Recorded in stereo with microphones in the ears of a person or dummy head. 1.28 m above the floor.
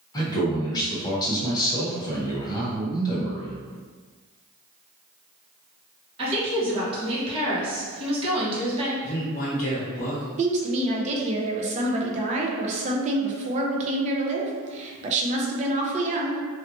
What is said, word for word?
I'd go and nurse the foxes myself if I knew how, wouldn't I, Marie? I think he was about to leave Paris. He was going to his bank. Didn't one get a book? Seems to me I did hear there was somebody died or something before we came here to live, but she must have been awfully young.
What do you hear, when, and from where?
0.1 s a man speaking: 20° left (ahead or behind), 1.3 m
6.2 s a woman speaking: 30° right (ahead or behind), 1.4 m
9.0 s a man speaking: 40° left (ahead or behind), 0.9 m
10.4 s a woman speaking: 35° right (ahead or behind), 0.8 m